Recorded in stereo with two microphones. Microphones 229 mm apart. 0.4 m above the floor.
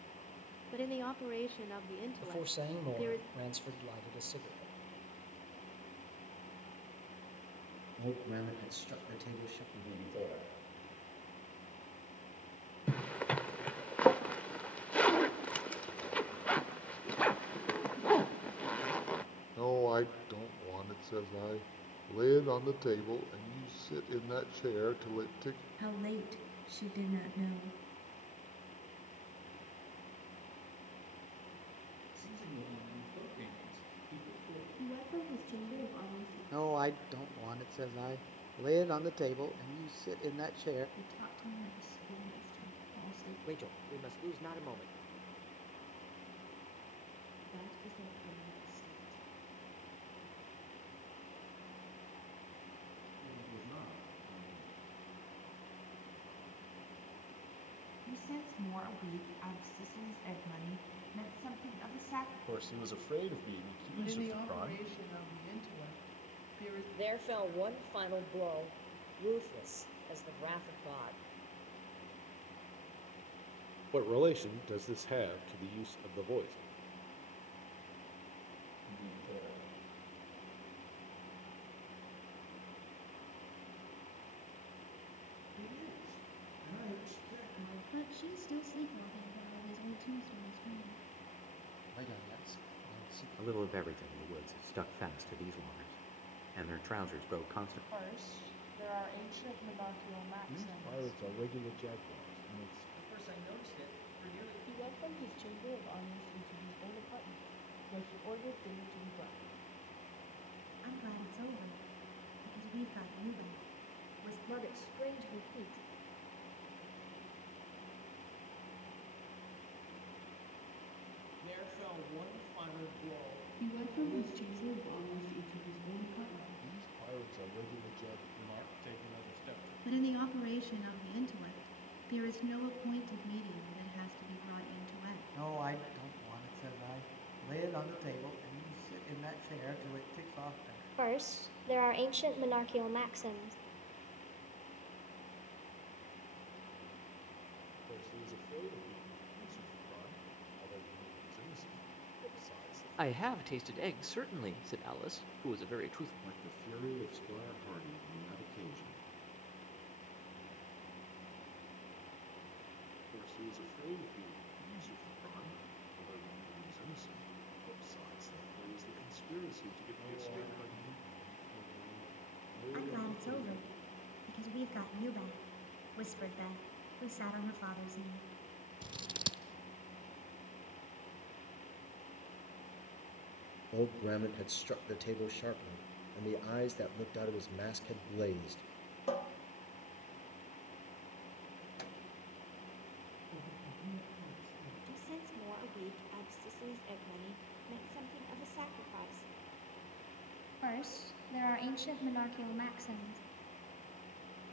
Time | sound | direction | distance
0.7 | a woman speaking | 5° left (ahead or behind) | 1.0 m
2.2 | a man speaking | 25° right (ahead or behind) | 1.8 m
8.0 | a man speaking | 50° right (ahead or behind) | 3.5 m
9.7 | a man speaking | 10° right (ahead or behind) | 7 m
12.9 | a zipper | 5° left (ahead or behind) | 1.2 m
19.6 | a man speaking | 20° left (ahead or behind) | 1.2 m
25.8 | a woman speaking | 50° right (ahead or behind) | 3.5 m
32.1 | a man speaking | 55° right (ahead or behind) | 8.5 m
34.8 | a woman speaking | 10° left (ahead or behind) | 5.5 m
36.5 | a man speaking | 20° right (ahead or behind) | 0.8 m
41.0 | a woman speaking | 45° left (ahead or behind) | 3.5 m
43.5 | a man speaking | centre (ahead or behind) | 1.1 m
47.5 | a woman speaking | centre (ahead or behind) | 7.5 m
53.2 | a man speaking | 70° right (ahead or behind) | 4 m
58.1 | a woman speaking | 10° left (ahead or behind) | 4 m
62.5 | a man speaking | 20° right (ahead or behind) | 1.7 m
64.0 | a woman speaking | 45° left (ahead or behind) | 2.5 m
67.0 | a woman speaking | 30° right (ahead or behind) | 1.4 m
73.9 | a man speaking | 30° right (ahead or behind) | 1.0 m
78.9 | a man speaking | 60° right (ahead or behind) | 6 m
85.6 | a man speaking | 30° right (ahead or behind) | 6.5 m
87.9 | a woman speaking | 60° left (ahead or behind) | 2.5 m
91.9 | a man speaking | 20° left (ahead or behind) | 2.5 m
93.4 | a man speaking | 10° right (ahead or behind) | 1.3 m
97.9 | a woman speaking | 15° right (ahead or behind) | 3 m
100.5 | a man speaking | 5° left (ahead or behind) | 1.2 m
103.0 | a man speaking | 50° right (ahead or behind) | 3 m
104.7 | a woman speaking | 25° left (ahead or behind) | 2.5 m
110.8 | a woman speaking | 65° right (ahead or behind) | 2 m
114.5 | a woman speaking | 50° left (ahead or behind) | 1.8 m
121.4 | a woman speaking | 30° right (ahead or behind) | 4 m
123.6 | a woman speaking | 40° left (ahead or behind) | 4.5 m
126.6 | a man speaking | 20° right (ahead or behind) | 2 m
128.4 | a man speaking | 40° right (ahead or behind) | 2.5 m
129.8 | a woman speaking | 70° left (ahead or behind) | 2.5 m
135.3 | a man speaking | 10° right (ahead or behind) | 3 m
141.0 | a woman speaking | 30° right (ahead or behind) | 1.2 m
147.9 | a man speaking | centre (ahead or behind) | 8 m
153.0 | a man speaking | centre (ahead or behind) | 0.8 m
156.2 | a man speaking | centre (ahead or behind) | 4.5 m
163.1 | a man speaking | centre (ahead or behind) | 5.5 m
170.0 | a man speaking | 5° right (ahead or behind) | 9.5 m
172.7 | a woman speaking | 65° left (ahead or behind) | 2.5 m
178.8 | scissors | 20° right (ahead or behind) | 0.6 m
183.7 | a man speaking | 50° left (ahead or behind) | 1.2 m
189.1 | a cupboard door | 30° left (ahead or behind) | 1.9 m
191.8 | a microwave | 45° left (ahead or behind) | 1.5 m
193.3 | a man speaking | 60° right (ahead or behind) | 6.5 m
194.9 | a woman speaking | 30° right (ahead or behind) | 1.6 m
200.6 | a woman speaking | 45° left (ahead or behind) | 3 m